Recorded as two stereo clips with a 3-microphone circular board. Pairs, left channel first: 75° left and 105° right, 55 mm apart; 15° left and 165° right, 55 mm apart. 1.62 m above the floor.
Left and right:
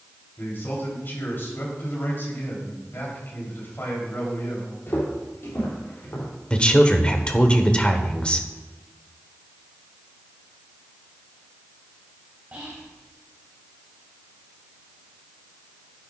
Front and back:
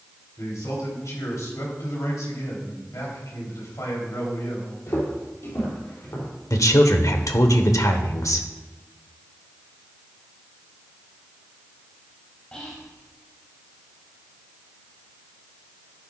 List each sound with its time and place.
0.4 s a man speaking: 25° left, 3.5 m
4.9 s footsteps: 40° left, 3.5 m
6.5 s a woman speaking: 5° left, 1.1 m
12.5 s whispering: 50° right, 2 m